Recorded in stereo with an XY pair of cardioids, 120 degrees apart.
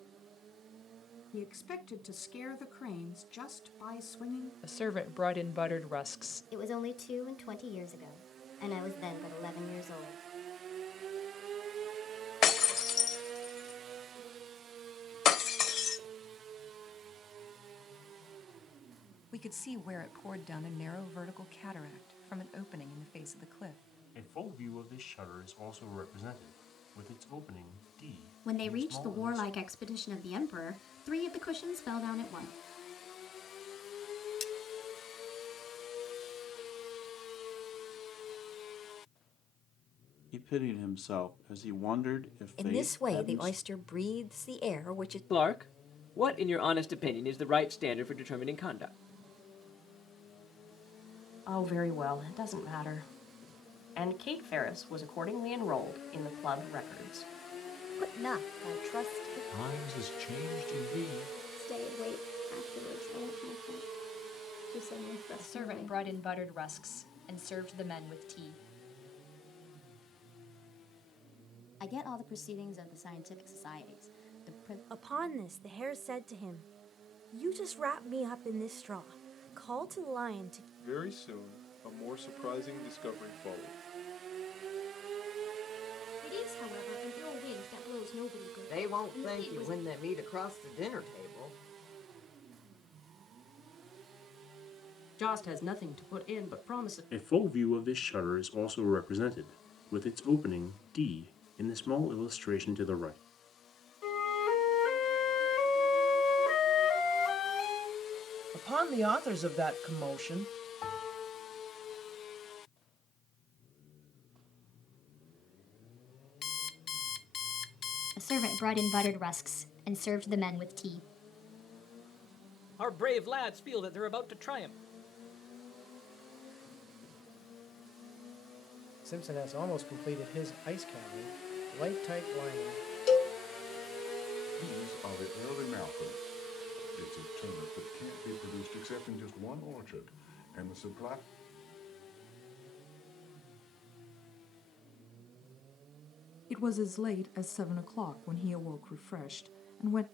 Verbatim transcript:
He expected to scare the cranes just by swinging. A servant brought in buttered rusks. It was only two and twenty years ago, and I was then but eleven years old. We could see where it poured down a narrow vertical cataract from an opening in the face of the cliff. A full view of this shutter is also represented, with its opening D. When they reached the warlike expedition of the Emperor, three of the cushions fell down at once. He pitied himself as he wondered if In this way, the oyster breathes the air which it... Clark, what, in your honest opinion, is the right standard for determining conduct? Oh, very well. It doesn't matter. And Kate Ferris was accordingly enrolled in the club records. But not my trust. Times has changed indeed. Stay and wait afterwards. I want my friend. Just send me a servant away. Brought in buttered rusks and served the men with tea. I get all the proceedings of the scientific societies. The pri- Upon this, the hare said to him, "You just wrap me up in this straw. Call to the lion to..." Very soon, a more surprising discovery followed. It is, however, an ill wind that blows nobody good. They won't and thank you was... when they meet across the dinner table. Jost has nothing to put in but promises. A full view of this shutter is also represented, with its opening D in the small illustration to the right. Upon the authors of that commotion, a servant brought in buttered rusks and served the men with tea. Our brave lads feel that they're about to triumph. Simpson has almost completed his ice cavern, light type liner. These are the early Malcolms. It's a turnip that can't be produced except in just one orchard, and the supply... It was as late as seven o'clock when he awoke refreshed and went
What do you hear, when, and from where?
1.3 s a woman speaking: 50° left, 1.4 m
4.6 s a woman speaking: 30° left, 0.7 m
6.5 s a woman speaking: 55° left, 1.5 m
12.4 s breaking glass: 60° left, 1.1 m
19.3 s a woman speaking: 25° left, 0.8 m
24.1 s a man speaking: 65° left, 1.5 m
28.4 s a woman speaking: 55° left, 1.7 m
34.4 s cutlery clinking: 45° left, 0.9 m
40.3 s a man speaking: 65° left, 0.6 m
42.6 s a woman speaking: 40° left, 0.7 m
45.3 s a man speaking: 50° left, 0.5 m
51.5 s a woman speaking: 55° left, 1.4 m
58.0 s a woman speaking: 20° left, 0.6 m
59.5 s a man speaking: 60° left, 1.4 m
61.6 s a woman speaking: 50° left, 1.4 m
65.4 s a woman speaking: 60° left, 1.4 m
71.8 s a woman speaking: 40° left, 1.0 m
74.9 s a woman speaking: 35° right, 0.5 m
80.8 s a man speaking: 55° left, 1.0 m
86.2 s a woman speaking: 55° left, 1.5 m
88.7 s a woman speaking: 55° left, 0.8 m
95.2 s a woman speaking: 55° left, 1.5 m
97.1 s a man speaking: 50° left, 1.3 m
104.0 s a flute: 55° left, 1.5 m
108.5 s a woman speaking: 30° right, 0.6 m
110.8 s a piano: 65° left, 1.5 m
116.4 s an alarm clock: 55° left, 1.0 m
118.2 s a woman speaking: 40° left, 1.0 m
122.8 s a man speaking: 55° left, 0.7 m
129.1 s a man speaking: 40° left, 0.7 m
133.1 s a cowbell: 55° left, 1.5 m
134.6 s a man speaking: 70° left, 1.2 m
146.5 s a woman speaking: 40° left, 1.0 m